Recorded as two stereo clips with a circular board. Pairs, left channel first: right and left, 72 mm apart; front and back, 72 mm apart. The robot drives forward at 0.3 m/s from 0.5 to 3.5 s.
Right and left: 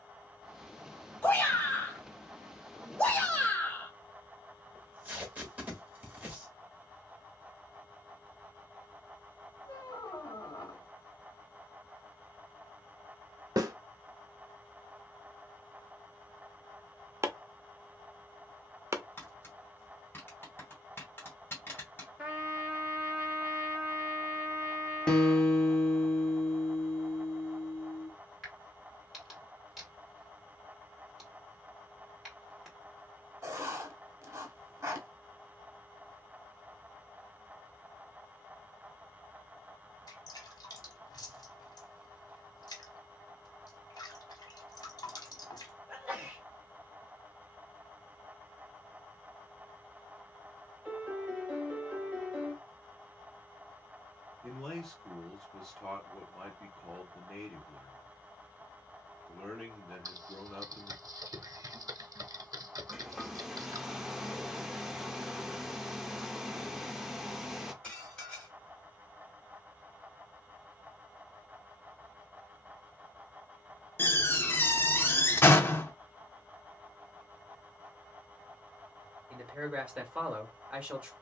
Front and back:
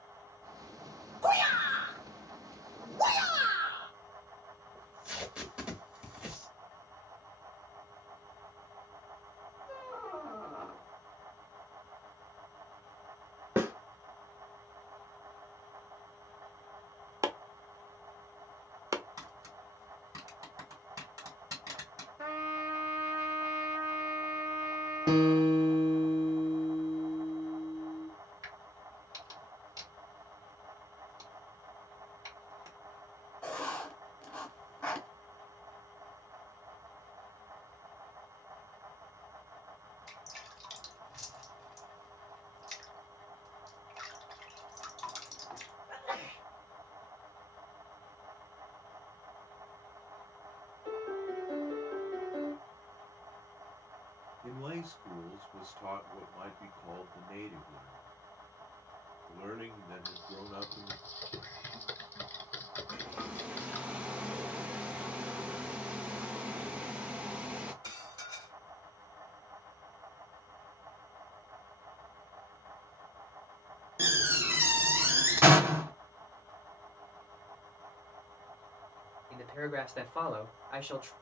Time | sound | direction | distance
1.2 | a shout | 155° right | 2.0 m
4.8 | tape being pulled | 125° left | 1.4 m
9.6 | a squeak | 100° right | 1.0 m
13.6 | a snare drum | 120° left | 0.7 m
17.2 | chopping | 140° left | 0.5 m
19.2 | tapping | 150° right | 1.7 m
22.2 | a trumpet | 155° left | 0.9 m
25.1 | a guitar | 170° right | 0.9 m
28.4 | a crack | 175° left | 2 m
33.4 | writing | 70° left | 0.9 m
40.1 | dripping | 90° right | 1.0 m
45.9 | a sneeze | 140° left | 1.4 m
50.9 | a piano | 155° left | 0.8 m
54.4 | a man speaking | 170° right | 1.0 m
60.0 | typing on a keyboard | 60° left | 0.5 m
62.9 | a hair dryer | 160° left | 0.5 m
67.8 | dishes clattering | 165° right | 2 m
74.0 | a door slam | 135° right | 0.5 m
79.3 | a man speaking | 140° left | 1.4 m